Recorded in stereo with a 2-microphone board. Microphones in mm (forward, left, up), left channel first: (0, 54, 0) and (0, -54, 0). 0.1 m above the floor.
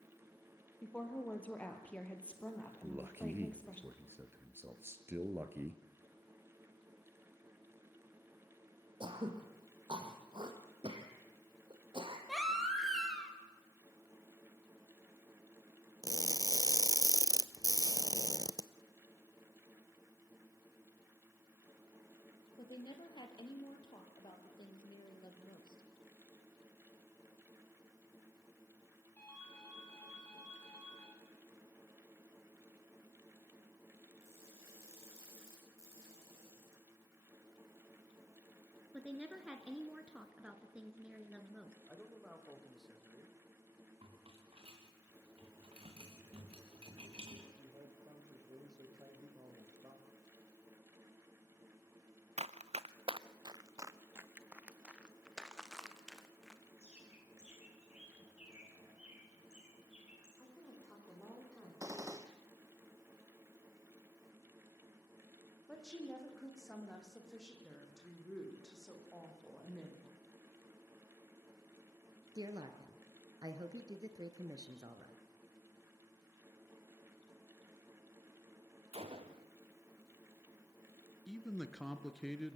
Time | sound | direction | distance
0.8 | a woman speaking | 10° left (ahead or behind) | 3 m
2.8 | a man speaking | 20° right (ahead or behind) | 1.5 m
9.0 | throat clearing | 50° right (ahead or behind) | 3 m
12.3 | a baby crying | centre (ahead or behind) | 2 m
16.0 | crushing | 35° right (ahead or behind) | 0.6 m
22.6 | a woman speaking | 45° left (ahead or behind) | 2.5 m
29.2 | a ringtone | 20° left (ahead or behind) | 9 m
34.2 | crushing | 25° right (ahead or behind) | 7.5 m
38.9 | a woman speaking | 10° right (ahead or behind) | 1.4 m
41.9 | a man speaking | centre (ahead or behind) | 4 m
44.0 | a rattle | 60° right (ahead or behind) | 4 m
47.5 | a man speaking | 35° right (ahead or behind) | 5 m
52.4 | running footsteps | 90° right | 0.7 m
56.8 | a bird | 75° left (ahead or behind) | 6.5 m
60.4 | a woman speaking | 10° left (ahead or behind) | 8.5 m
61.8 | a gunshot | 30° right (ahead or behind) | 1.6 m
65.7 | a woman speaking | 5° left (ahead or behind) | 5 m
72.3 | a woman speaking | 35° right (ahead or behind) | 2.0 m
78.9 | a gunshot | 70° right (ahead or behind) | 1.9 m
81.3 | a man speaking | 5° left (ahead or behind) | 1.2 m